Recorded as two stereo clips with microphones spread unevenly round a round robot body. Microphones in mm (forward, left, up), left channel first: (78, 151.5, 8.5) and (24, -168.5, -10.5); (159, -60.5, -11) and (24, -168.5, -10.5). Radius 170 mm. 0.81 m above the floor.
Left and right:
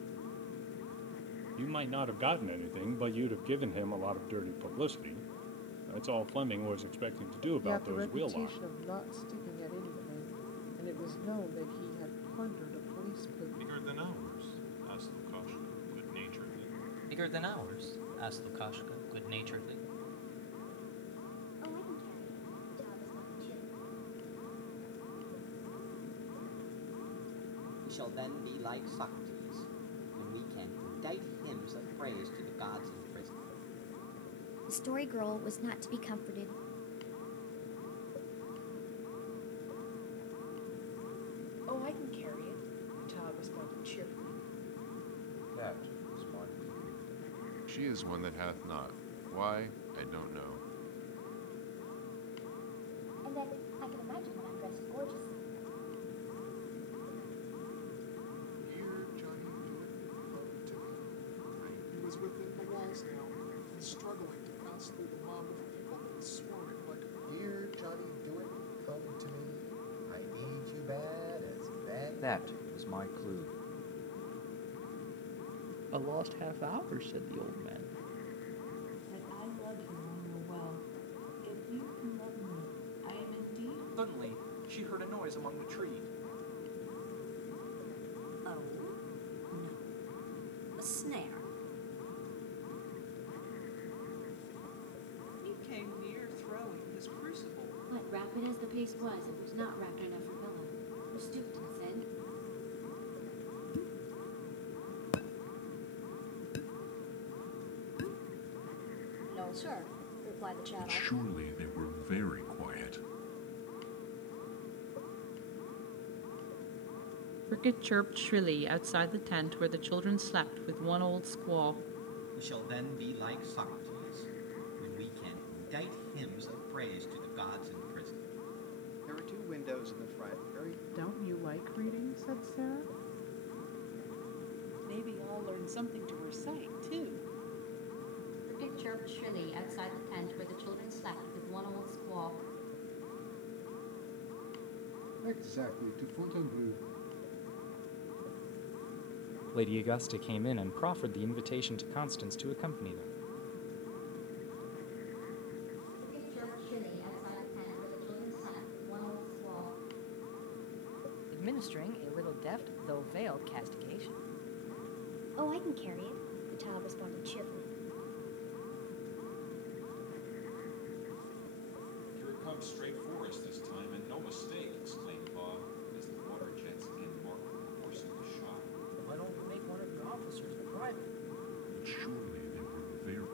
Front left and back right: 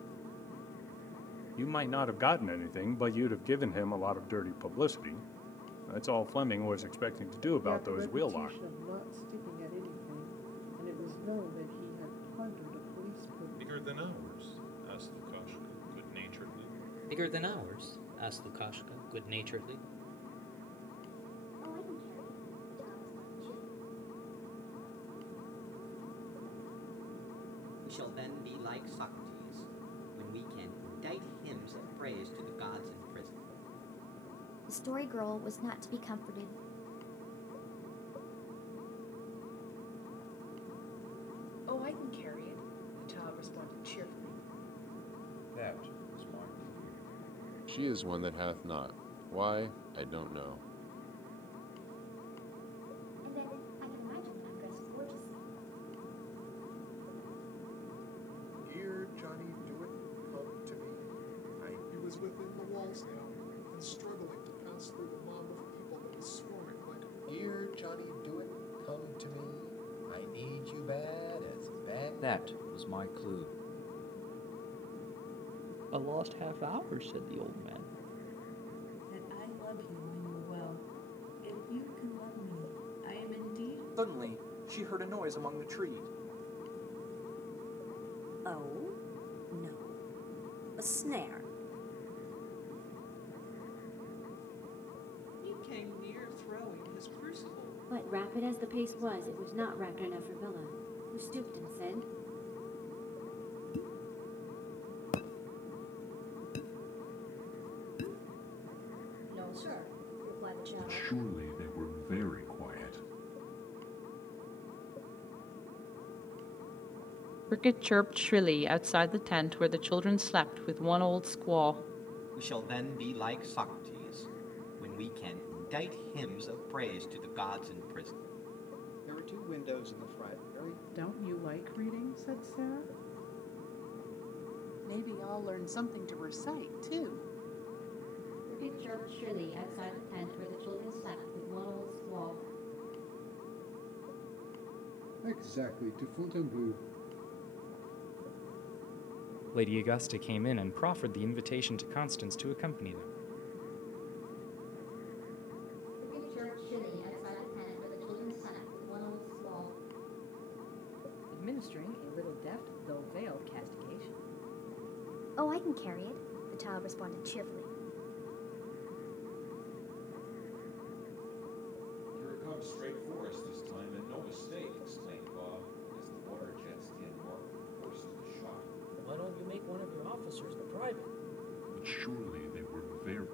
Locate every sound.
1.6 s a man speaking: 30° right, 1.1 m
7.6 s a woman speaking: 160° left, 0.9 m
13.6 s a man speaking: 140° right, 2.5 m
17.1 s a man speaking: 105° right, 1.7 m
21.6 s a woman speaking: 130° left, 2.5 m
27.9 s a man speaking: 175° right, 1.8 m
34.7 s a woman speaking: 65° left, 0.7 m
41.7 s a woman speaking: 15° left, 4 m
45.5 s a man speaking: 5° left, 4.5 m
47.7 s a man speaking: 80° right, 0.7 m
53.2 s a woman speaking: 175° left, 3 m
58.7 s a man speaking: 65° right, 3 m
61.9 s a woman speaking: 50° left, 2 m
67.3 s a man speaking: 20° right, 4 m
72.2 s a man speaking: 5° left, 1.1 m
75.9 s a man speaking: 145° right, 0.5 m
79.1 s a woman speaking: 5° left, 7 m
84.0 s a man speaking: 70° right, 2.5 m
88.5 s a woman speaking: 65° right, 2 m
95.4 s a woman speaking: 45° left, 3 m
97.9 s a woman speaking: 65° right, 2.5 m
103.7 s a pop: 50° left, 0.7 m
109.3 s a woman speaking: 170° left, 3 m
110.8 s a man speaking: 110° left, 1.5 m
117.5 s a woman speaking: 55° right, 0.9 m
122.4 s a man speaking: 45° right, 5 m
129.1 s a man speaking: 10° right, 1.6 m
130.9 s a woman speaking: 30° left, 1.0 m
134.9 s a woman speaking: 30° right, 1.3 m
138.5 s a woman speaking: 120° left, 7 m
145.2 s a man speaking: 120° right, 1.2 m
149.5 s a man speaking: 5° left, 0.6 m
156.0 s a woman speaking: 30° left, 8 m
161.3 s a man speaking: 80° left, 0.7 m
165.4 s a woman speaking: 35° right, 1.7 m
172.2 s a man speaking: 130° left, 7 m
179.0 s a man speaking: 90° right, 3.5 m
181.8 s a man speaking: 60° right, 2 m